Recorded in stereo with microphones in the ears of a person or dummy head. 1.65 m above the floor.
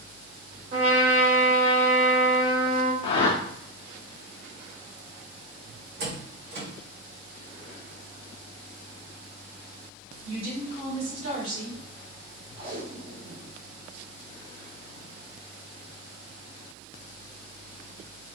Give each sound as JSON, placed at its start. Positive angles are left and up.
{"t": 0.7, "sound": "a trumpet", "side_deg": -55, "distance_m": 1.1}
{"t": 3.0, "sound": "a whoosh", "side_deg": 35, "distance_m": 0.5}
{"t": 6.0, "sound": "a door slam", "side_deg": -65, "distance_m": 1.2}
{"t": 10.2, "sound": "a woman speaking", "side_deg": -55, "distance_m": 1.4}
{"t": 12.6, "sound": "tape being pulled", "side_deg": -50, "distance_m": 1.4}